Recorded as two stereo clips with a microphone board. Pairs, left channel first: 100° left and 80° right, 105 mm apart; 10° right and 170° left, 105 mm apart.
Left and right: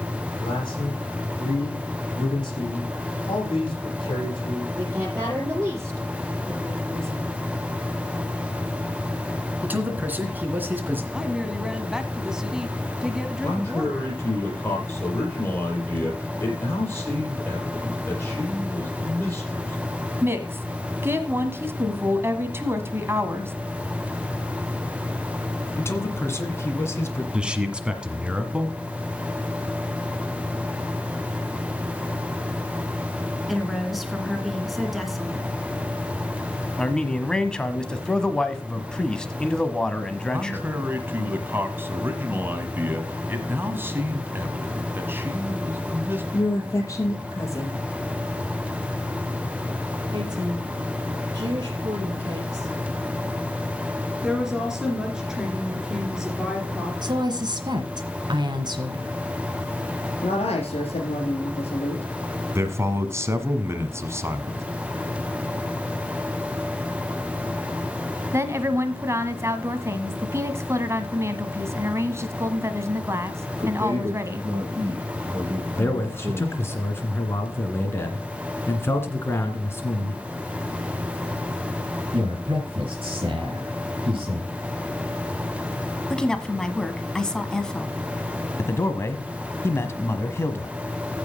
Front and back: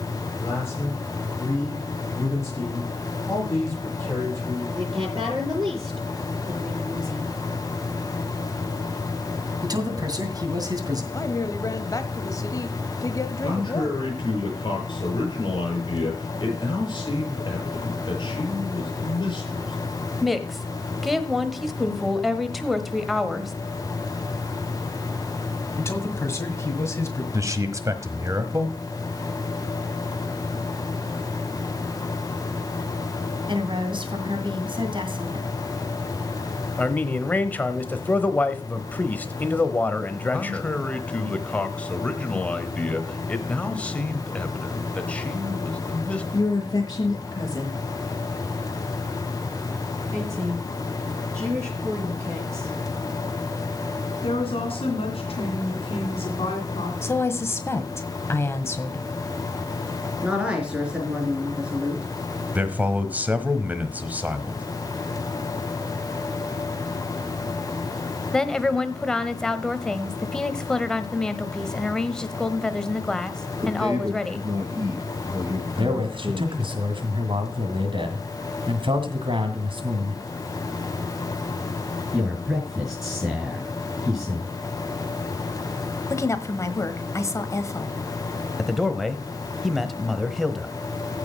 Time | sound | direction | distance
0.4 | a man speaking | 55° left | 6.5 m
4.8 | a woman speaking | 145° right | 6 m
9.6 | a man speaking | 150° right | 2.5 m
11.1 | a woman speaking | straight ahead | 1.2 m
13.4 | a man speaking | 35° left | 7 m
20.2 | a woman speaking | 100° right | 1.3 m
25.8 | a man speaking | 45° left | 2.0 m
27.3 | a man speaking | 155° right | 1.4 m
33.5 | a woman speaking | 170° right | 2.5 m
36.8 | a man speaking | 30° left | 1.0 m
40.3 | a man speaking | 65° right | 1.3 m
46.3 | a woman speaking | 40° left | 4.5 m
50.1 | a woman speaking | 130° right | 4 m
54.2 | a woman speaking | 5° left | 2.5 m
57.0 | a woman speaking | 65° right | 1.5 m
60.2 | a man speaking | 90° left | 3.5 m
62.5 | a man speaking | 125° right | 1.4 m
68.3 | a woman speaking | 85° right | 1.0 m
73.6 | a man speaking | 135° right | 4.5 m
75.8 | a man speaking | 160° left | 2.0 m
82.1 | a man speaking | 110° right | 4.5 m
86.1 | a woman speaking | 20° left | 1.2 m
88.6 | a man speaking | 80° left | 1.1 m